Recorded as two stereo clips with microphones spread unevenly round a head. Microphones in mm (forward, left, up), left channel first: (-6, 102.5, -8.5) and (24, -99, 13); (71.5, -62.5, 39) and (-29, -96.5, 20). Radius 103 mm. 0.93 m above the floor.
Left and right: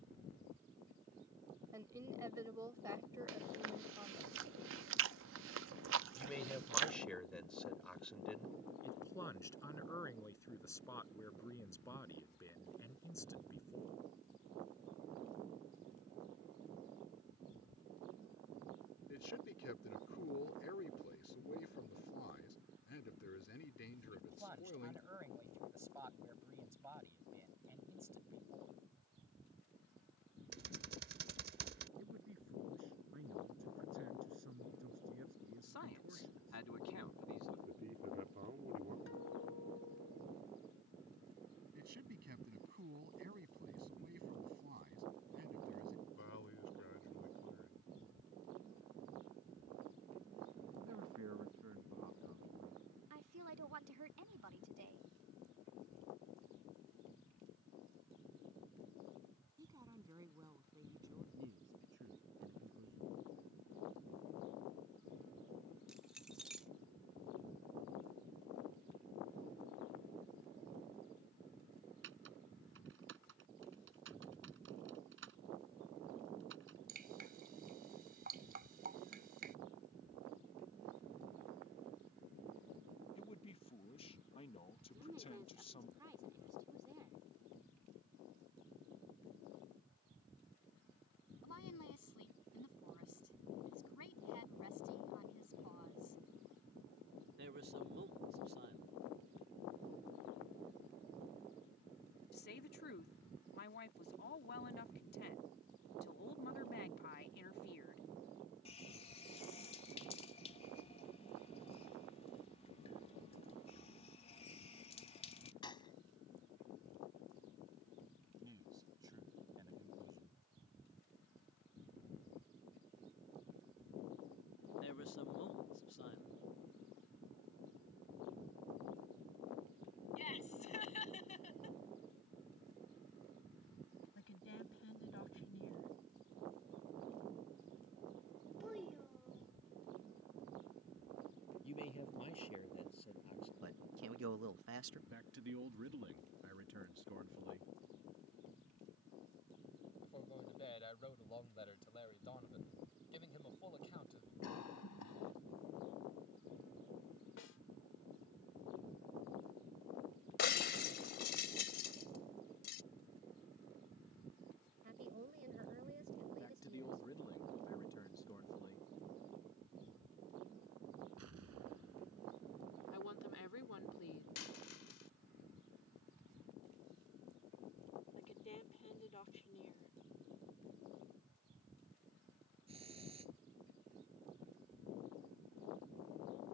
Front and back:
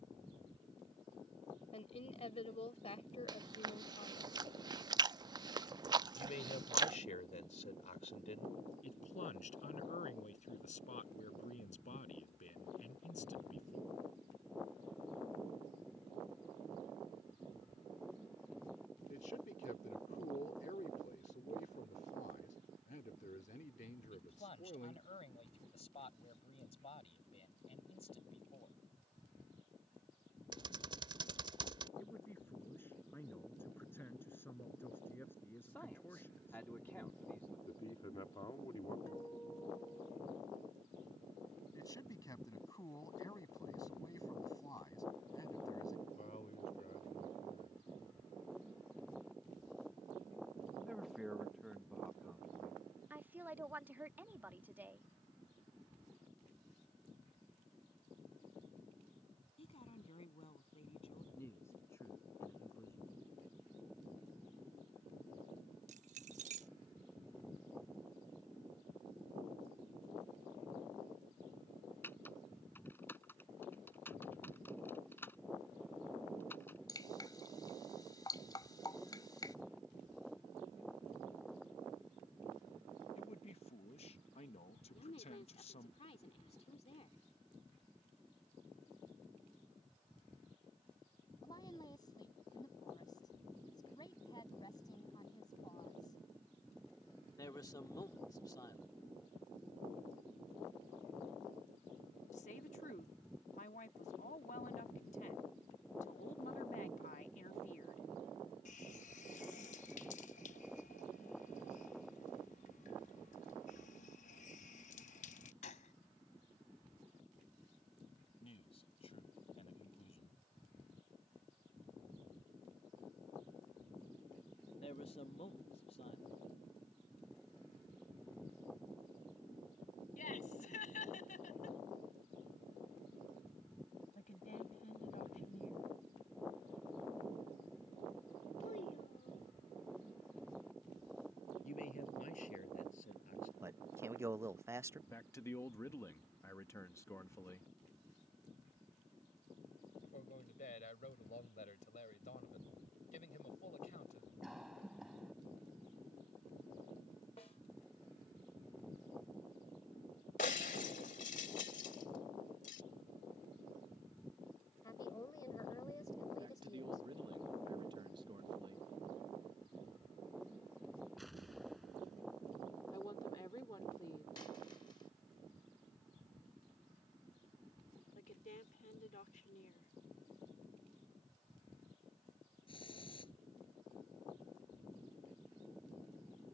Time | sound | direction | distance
1.7 | a woman speaking | 5° right | ?
3.3 | chewing | 105° right | ?
6.2 | a man speaking | 10° left | ?
8.8 | a man speaking | 20° left | ?
19.1 | a man speaking | 60° left | ?
24.1 | a man speaking | 5° right | ?
30.5 | typing on a keyboard | 115° right | ?
32.0 | a man speaking | 50° right | ?
35.6 | a man speaking | 100° left | ?
37.7 | a man speaking | 30° right | ?
39.1 | a guitar | 95° left | ?
41.7 | a man speaking | 35° right | ?
46.1 | a man speaking | 70° left | ?
50.8 | a man speaking | 80° right | ?
53.1 | a woman speaking | 90° right | ?
59.6 | a woman speaking | 10° right | ?
61.4 | a man speaking | 45° right | ?
65.9 | keys jangling | 170° right | ?
72.0 | typing on a keyboard | 50° right | ?
76.9 | dripping | 35° right | ?
83.2 | a man speaking | 45° left | ?
84.9 | a woman speaking | 10° right | ?
91.4 | a woman speaking | 90° left | ?
97.4 | a man speaking | 40° right | ?
102.3 | a woman speaking | 55° left | ?
108.7 | a running tap | 35° left | ?
115.6 | a gunshot | 30° left | ?
118.4 | a man speaking | 10° right | ?
124.8 | a man speaking | 70° left | ?
130.2 | laughter | 40° left | ?
134.2 | a woman speaking | 65° left | ?
138.6 | a child speaking | 5° left | ?
141.6 | a man speaking | 35° left | ?
143.6 | a man speaking | 100° right | ?
145.1 | a man speaking | 50° right | ?
150.0 | a man speaking | 30° left | ?
154.4 | a cough | 110° left | ?
157.4 | a snare drum | 70° left | ?
160.4 | breaking glass | 55° left | ?
164.8 | a woman speaking | 35° right | ?
166.4 | a man speaking | 165° left | ?
171.2 | an explosion | 70° right | ?
172.9 | a woman speaking | 85° left | ?
174.3 | a dropped coin | 85° left | ?
178.2 | a woman speaking | 40° left | ?
182.7 | a hiss | 20° right | ?